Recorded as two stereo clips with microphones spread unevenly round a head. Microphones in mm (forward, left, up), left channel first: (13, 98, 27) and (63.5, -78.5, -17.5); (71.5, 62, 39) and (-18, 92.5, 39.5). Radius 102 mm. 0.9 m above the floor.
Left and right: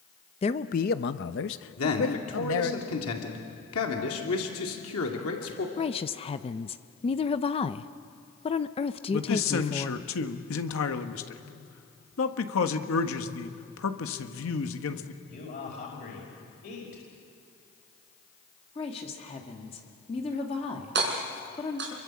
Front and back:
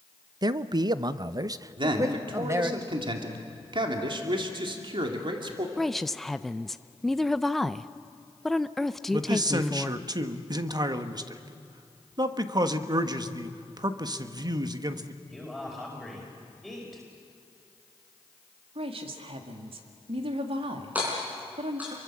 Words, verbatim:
There will be, among others, then victorious and contented, Cavendish wished to secure the great sport. Gracious heavens, neither have I. What on earth do you but take me for? But this censure, too, is entirely mistaken. Not because it urges the purposive views against the... You are hungry. Eat. Gracious heavens, neither have I. What on earth...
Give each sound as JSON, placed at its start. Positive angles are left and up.
{"t": 0.4, "sound": "a man speaking", "azimuth_deg": 170, "distance_m": 0.7}
{"t": 1.8, "sound": "a man speaking", "azimuth_deg": 130, "distance_m": 2.5}
{"t": 5.8, "sound": "a woman speaking", "azimuth_deg": 60, "distance_m": 0.6}
{"t": 9.1, "sound": "a man speaking", "azimuth_deg": 120, "distance_m": 1.5}
{"t": 15.3, "sound": "a man speaking", "azimuth_deg": 70, "distance_m": 5.0}
{"t": 18.8, "sound": "a woman speaking", "azimuth_deg": 175, "distance_m": 2.0}
{"t": 20.9, "sound": "hammering", "azimuth_deg": -115, "distance_m": 4.0}